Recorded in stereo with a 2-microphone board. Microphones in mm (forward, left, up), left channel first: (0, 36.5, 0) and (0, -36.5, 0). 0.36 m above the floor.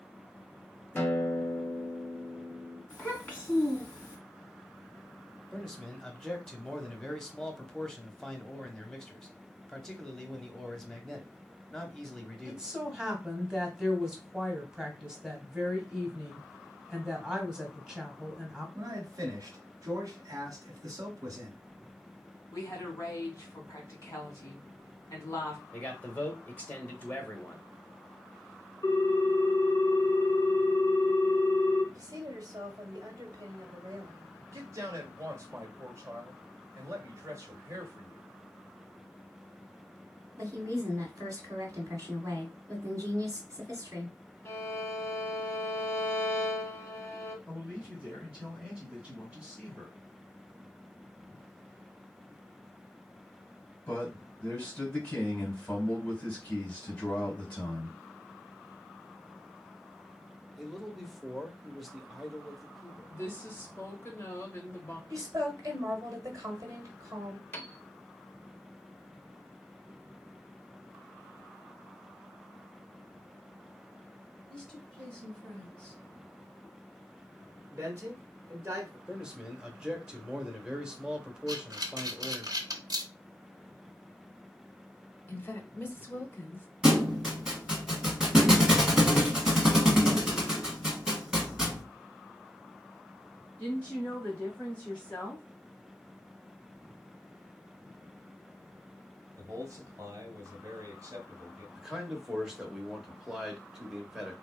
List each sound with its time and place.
0.9 s a guitar: 25° left (ahead or behind), 1.2 m
2.9 s a child speaking: 25° left (ahead or behind), 1.7 m
5.5 s a man speaking: 5° left (ahead or behind), 0.9 m
12.4 s a woman speaking: 10° right (ahead or behind), 1.3 m
18.8 s a man speaking: 45° right (ahead or behind), 1.3 m
22.5 s a woman speaking: 40° left (ahead or behind), 2 m
25.7 s a man speaking: 20° left (ahead or behind), 1.3 m
28.8 s a ringtone: 40° left (ahead or behind), 1.0 m
31.9 s a woman speaking: 50° right (ahead or behind), 1.3 m
34.5 s a man speaking: 40° right (ahead or behind), 1.4 m
40.4 s a woman speaking: 40° right (ahead or behind), 1.5 m
44.5 s a violin: 35° left (ahead or behind), 0.7 m
47.5 s a man speaking: 5° right (ahead or behind), 1.9 m
53.9 s a man speaking: 20° left (ahead or behind), 2.5 m
60.6 s a man speaking: centre (ahead or behind), 0.8 m
63.1 s a woman speaking: 30° left (ahead or behind), 1.3 m
65.1 s a woman speaking: 45° right (ahead or behind), 1.5 m
67.5 s a piano: 25° left (ahead or behind), 0.7 m
74.5 s a woman speaking: 15° left (ahead or behind), 2.5 m
77.7 s a man speaking: 30° right (ahead or behind), 1.0 m
79.1 s a man speaking: 10° right (ahead or behind), 0.9 m
81.5 s breathing: 55° right (ahead or behind), 0.9 m
85.3 s a woman speaking: 25° left (ahead or behind), 0.9 m
86.8 s a thud: 5° right (ahead or behind), 1.6 m
93.6 s a woman speaking: 20° left (ahead or behind), 1.7 m
99.4 s a man speaking: 45° right (ahead or behind), 1.3 m
101.8 s a man speaking: 5° right (ahead or behind), 1.1 m